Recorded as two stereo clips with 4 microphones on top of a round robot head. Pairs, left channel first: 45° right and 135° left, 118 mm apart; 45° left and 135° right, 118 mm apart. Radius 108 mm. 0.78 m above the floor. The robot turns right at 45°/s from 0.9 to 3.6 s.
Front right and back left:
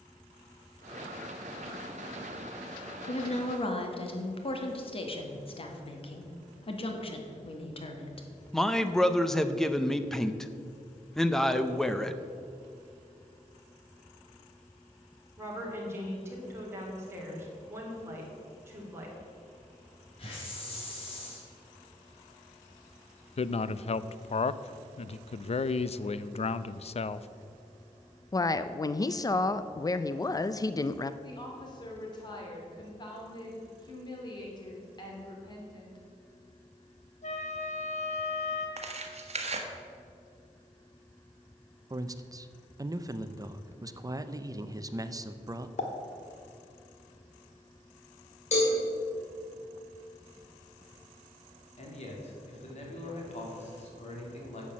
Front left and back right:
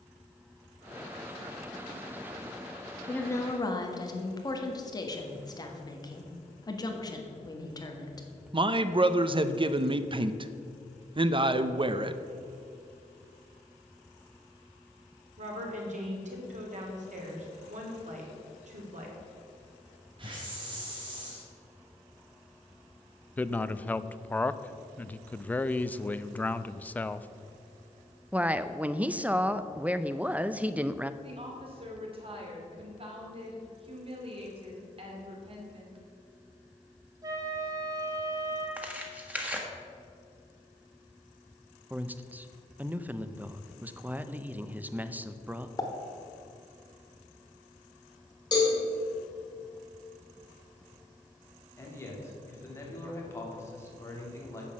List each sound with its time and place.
3.1 s a woman speaking: 35° right, 1.7 m; by 8.3 s 10° right, 1.7 m
8.5 s a man speaking: 130° right, 0.7 m
15.4 s a woman speaking: 155° right, 2.5 m
20.2 s a hiss: 90° right, 2.5 m
23.4 s a man speaking: 30° right, 0.5 m
28.3 s a woman speaking: 70° right, 0.5 m
31.2 s a woman speaking: 95° right, 2.5 m
37.2 s a flute: 75° right, 2.0 m
38.8 s tearing paper: 145° left, 1.4 m
41.9 s a man speaking: 160° left, 0.7 m
45.8 s a pop: 20° right, 1.3 m
48.5 s a cowbell: 15° right, 3 m
51.8 s a man speaking: 25° right, 3 m